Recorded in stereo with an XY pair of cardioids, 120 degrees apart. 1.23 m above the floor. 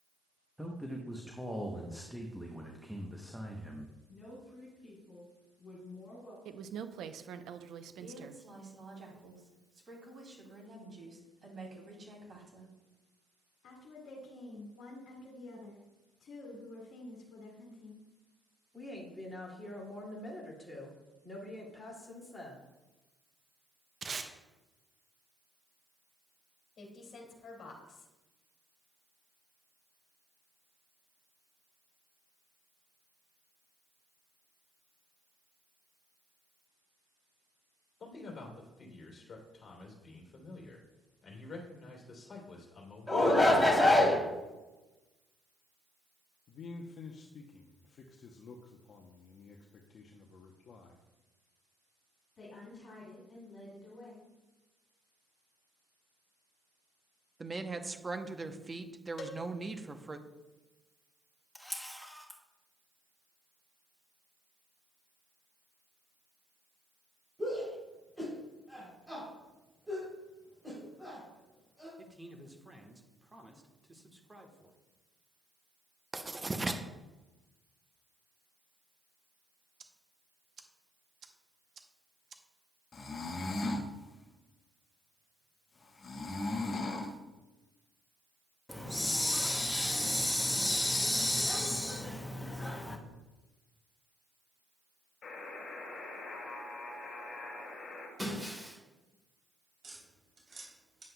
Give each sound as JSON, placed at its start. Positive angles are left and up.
{"t": 0.6, "sound": "a man speaking", "azimuth_deg": 0, "distance_m": 0.9}
{"t": 4.1, "sound": "a woman speaking", "azimuth_deg": 40, "distance_m": 4.0}
{"t": 6.5, "sound": "a woman speaking", "azimuth_deg": -65, "distance_m": 0.6}
{"t": 8.0, "sound": "a woman speaking", "azimuth_deg": -35, "distance_m": 2.5}
{"t": 13.6, "sound": "a woman speaking", "azimuth_deg": 60, "distance_m": 1.6}
{"t": 18.7, "sound": "a woman speaking", "azimuth_deg": 5, "distance_m": 2.5}
{"t": 24.0, "sound": "tape being pulled", "azimuth_deg": -30, "distance_m": 0.8}
{"t": 26.8, "sound": "a woman speaking", "azimuth_deg": 50, "distance_m": 2.5}
{"t": 38.0, "sound": "a man speaking", "azimuth_deg": 35, "distance_m": 3.0}
{"t": 43.1, "sound": "a shout", "azimuth_deg": 5, "distance_m": 3.0}
{"t": 46.5, "sound": "a man speaking", "azimuth_deg": 55, "distance_m": 0.7}
{"t": 52.4, "sound": "a woman speaking", "azimuth_deg": 45, "distance_m": 3.0}
{"t": 57.4, "sound": "a woman speaking", "azimuth_deg": -20, "distance_m": 0.7}
{"t": 59.2, "sound": "a cowbell", "azimuth_deg": 45, "distance_m": 1.2}
{"t": 61.5, "sound": "a camera shutter", "azimuth_deg": 0, "distance_m": 1.2}
{"t": 67.4, "sound": "a shout", "azimuth_deg": -10, "distance_m": 3.5}
{"t": 72.0, "sound": "a man speaking", "azimuth_deg": -10, "distance_m": 1.2}
{"t": 76.1, "sound": "writing", "azimuth_deg": -15, "distance_m": 0.6}
{"t": 79.8, "sound": "ticking", "azimuth_deg": -45, "distance_m": 0.8}
{"t": 82.9, "sound": "snoring", "azimuth_deg": 35, "distance_m": 1.0}
{"t": 88.7, "sound": "a hiss", "azimuth_deg": 10, "distance_m": 0.8}
{"t": 95.2, "sound": "a buzzer", "azimuth_deg": 45, "distance_m": 2.5}
{"t": 98.2, "sound": "breaking glass", "azimuth_deg": -10, "distance_m": 2.5}
{"t": 99.8, "sound": "tapping", "azimuth_deg": -40, "distance_m": 3.0}